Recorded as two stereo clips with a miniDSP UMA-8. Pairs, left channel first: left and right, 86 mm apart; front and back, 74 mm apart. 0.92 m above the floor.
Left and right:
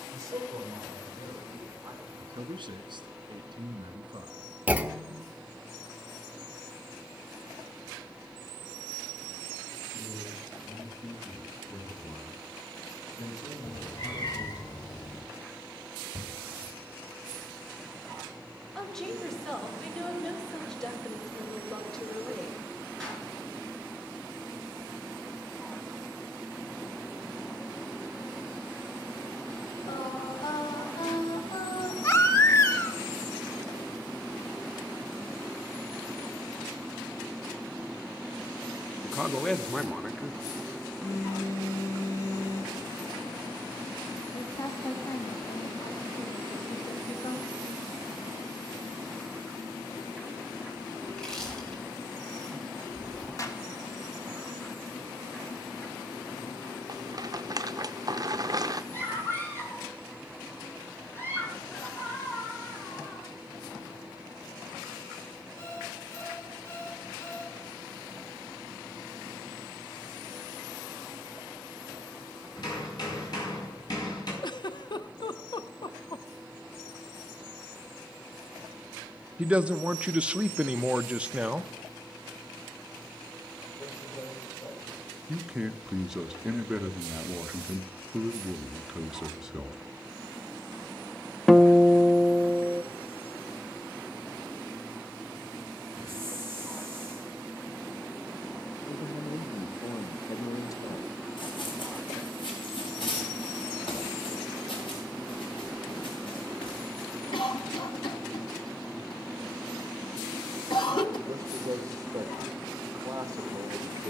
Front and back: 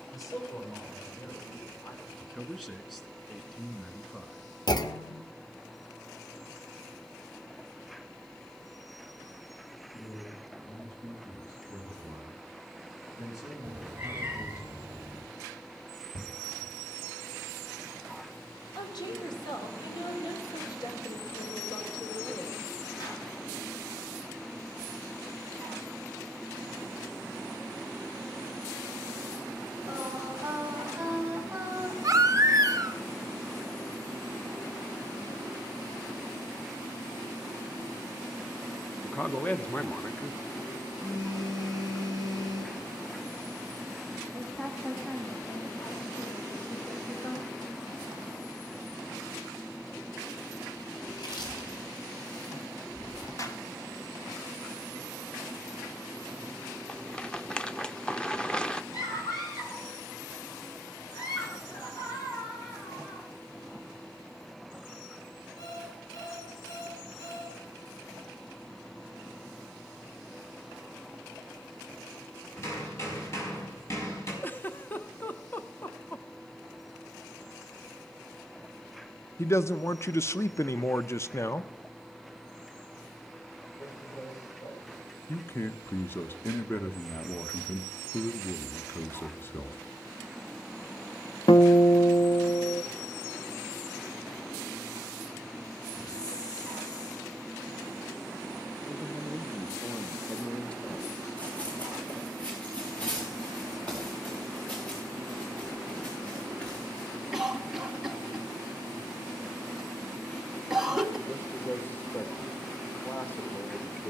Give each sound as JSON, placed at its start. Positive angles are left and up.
{"t": 0.1, "sound": "a man speaking", "azimuth_deg": -40, "distance_m": 6.0}
{"t": 2.2, "sound": "a man speaking", "azimuth_deg": -80, "distance_m": 1.6}
{"t": 4.7, "sound": "a clunk", "azimuth_deg": -20, "distance_m": 0.9}
{"t": 9.9, "sound": "a man speaking", "azimuth_deg": 45, "distance_m": 6.5}
{"t": 13.6, "sound": "a cat meowing", "azimuth_deg": 110, "distance_m": 3.5}
{"t": 16.1, "sound": "an explosion", "azimuth_deg": -10, "distance_m": 2.5}
{"t": 18.8, "sound": "a woman speaking", "azimuth_deg": 5, "distance_m": 3.0}
{"t": 23.0, "sound": "a clap", "azimuth_deg": 5, "distance_m": 8.5}
{"t": 29.9, "sound": "singing", "azimuth_deg": 110, "distance_m": 5.0}
{"t": 32.0, "sound": "a baby crying", "azimuth_deg": 140, "distance_m": 1.1}
{"t": 39.0, "sound": "a man speaking", "azimuth_deg": 15, "distance_m": 0.6}
{"t": 41.0, "sound": "a phone buzzing", "azimuth_deg": 30, "distance_m": 5.0}
{"t": 44.3, "sound": "a woman speaking", "azimuth_deg": 65, "distance_m": 1.9}
{"t": 51.1, "sound": "chewing", "azimuth_deg": 5, "distance_m": 4.5}
{"t": 53.4, "sound": "a clap", "azimuth_deg": 40, "distance_m": 1.8}
{"t": 56.9, "sound": "a rattle", "azimuth_deg": -75, "distance_m": 0.6}
{"t": 58.9, "sound": "a scream", "azimuth_deg": 25, "distance_m": 8.5}
{"t": 65.6, "sound": "an alarm clock", "azimuth_deg": 30, "distance_m": 6.5}
{"t": 72.6, "sound": "hammering", "azimuth_deg": 50, "distance_m": 6.0}
{"t": 74.4, "sound": "a giggle", "azimuth_deg": 60, "distance_m": 0.7}
{"t": 79.4, "sound": "a man speaking", "azimuth_deg": -20, "distance_m": 0.6}
{"t": 83.8, "sound": "a man speaking", "azimuth_deg": 40, "distance_m": 6.0}
{"t": 85.3, "sound": "a man speaking", "azimuth_deg": -15, "distance_m": 0.9}
{"t": 91.5, "sound": "a guitar", "azimuth_deg": 0, "distance_m": 0.6}
{"t": 96.0, "sound": "a hiss", "azimuth_deg": -30, "distance_m": 6.0}
{"t": 98.9, "sound": "a man speaking", "azimuth_deg": 70, "distance_m": 0.7}
{"t": 101.4, "sound": "running footsteps", "azimuth_deg": 70, "distance_m": 3.5}
{"t": 107.3, "sound": "a cough", "azimuth_deg": 95, "distance_m": 1.4}
{"t": 111.3, "sound": "a man speaking", "azimuth_deg": -55, "distance_m": 1.2}